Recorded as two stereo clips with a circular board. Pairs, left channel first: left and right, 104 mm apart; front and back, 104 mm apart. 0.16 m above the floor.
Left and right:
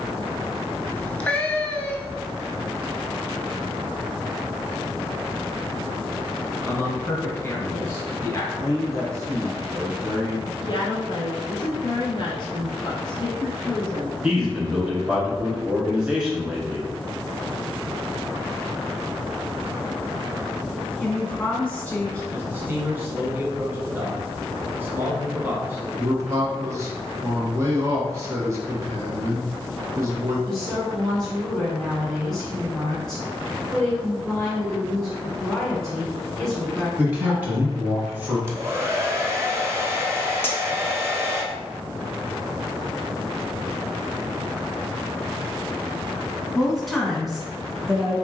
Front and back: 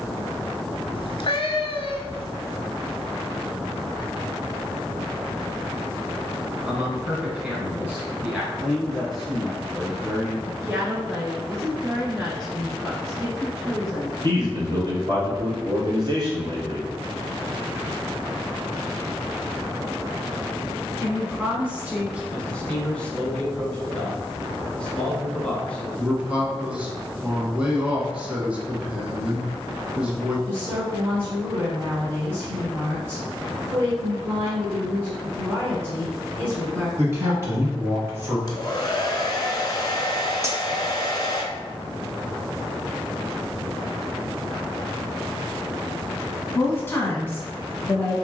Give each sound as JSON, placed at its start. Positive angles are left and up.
{"t": 0.9, "sound": "a cat meowing", "azimuth_deg": 15, "distance_m": 0.6}
{"t": 6.7, "sound": "a man speaking", "azimuth_deg": 120, "distance_m": 1.4}
{"t": 8.5, "sound": "a man speaking", "azimuth_deg": -100, "distance_m": 1.2}
{"t": 10.5, "sound": "a woman speaking", "azimuth_deg": 110, "distance_m": 1.6}
{"t": 14.2, "sound": "a man speaking", "azimuth_deg": -170, "distance_m": 1.5}
{"t": 21.0, "sound": "a woman speaking", "azimuth_deg": 130, "distance_m": 1.2}
{"t": 22.3, "sound": "a man speaking", "azimuth_deg": -60, "distance_m": 1.2}
{"t": 26.0, "sound": "a man speaking", "azimuth_deg": -115, "distance_m": 1.2}
{"t": 30.5, "sound": "a woman speaking", "azimuth_deg": 165, "distance_m": 1.5}
{"t": 37.0, "sound": "a man speaking", "azimuth_deg": -145, "distance_m": 1.7}
{"t": 38.5, "sound": "a hair dryer", "azimuth_deg": -35, "distance_m": 0.9}
{"t": 40.4, "sound": "cutlery clinking", "azimuth_deg": 140, "distance_m": 0.7}
{"t": 46.5, "sound": "a woman speaking", "azimuth_deg": 0, "distance_m": 1.1}